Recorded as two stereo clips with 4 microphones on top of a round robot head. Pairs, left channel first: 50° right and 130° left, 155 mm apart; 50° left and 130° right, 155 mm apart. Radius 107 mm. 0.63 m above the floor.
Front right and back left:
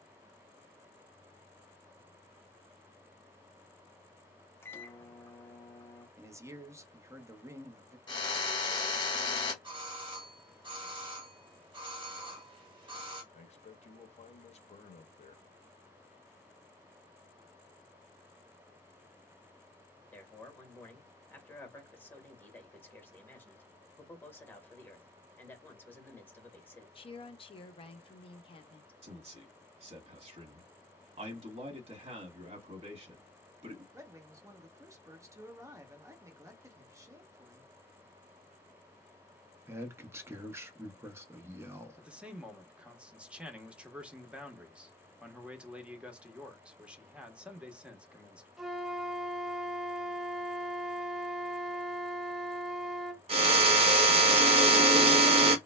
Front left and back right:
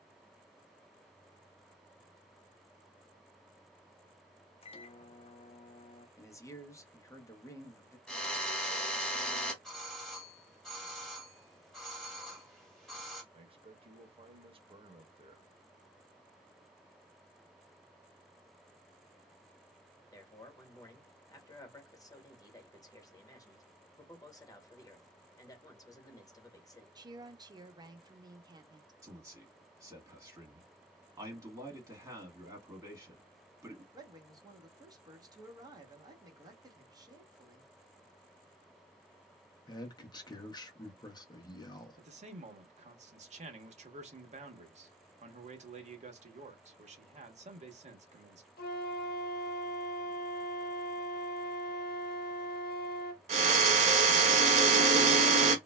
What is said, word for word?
In his ears, he heard the ring of the... I expect you will find Miss Byrne up there. Therefore, one morning, after a breakfast so dainty that you could scarcely imagine it, Popopo set out for the earth, and at once was in the midst of a big city. Cheer on cheer rang from the encampment. Excellency, said Pastrini, I am delighted to have your approbation, but it... Redwing was one of the first birds to arrive, and I've neglected him shamefully. Ed could scarce repress a yell. At the same moment, Constance Channing was traversing the boundaries, on her way to Lady Augusta York's, where she had, some days since, commenced...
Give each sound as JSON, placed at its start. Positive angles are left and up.
{"t": 4.6, "sound": "a microwave", "azimuth_deg": 20, "distance_m": 0.5}
{"t": 6.2, "sound": "a man speaking", "azimuth_deg": 90, "distance_m": 0.7}
{"t": 8.1, "sound": "a drill", "azimuth_deg": -25, "distance_m": 1.3}
{"t": 9.6, "sound": "a doorbell", "azimuth_deg": 140, "distance_m": 1.6}
{"t": 13.3, "sound": "a man speaking", "azimuth_deg": -85, "distance_m": 0.8}
{"t": 20.1, "sound": "a man speaking", "azimuth_deg": 10, "distance_m": 1.2}
{"t": 26.9, "sound": "a woman speaking", "azimuth_deg": -80, "distance_m": 0.7}
{"t": 29.0, "sound": "a man speaking", "azimuth_deg": 170, "distance_m": 1.6}
{"t": 33.9, "sound": "a man speaking", "azimuth_deg": -175, "distance_m": 1.1}
{"t": 39.7, "sound": "a man speaking", "azimuth_deg": 75, "distance_m": 0.7}
{"t": 42.0, "sound": "a man speaking", "azimuth_deg": -150, "distance_m": 0.9}
{"t": 48.6, "sound": "a flute", "azimuth_deg": 40, "distance_m": 0.7}
{"t": 53.3, "sound": "a drill", "azimuth_deg": -175, "distance_m": 0.7}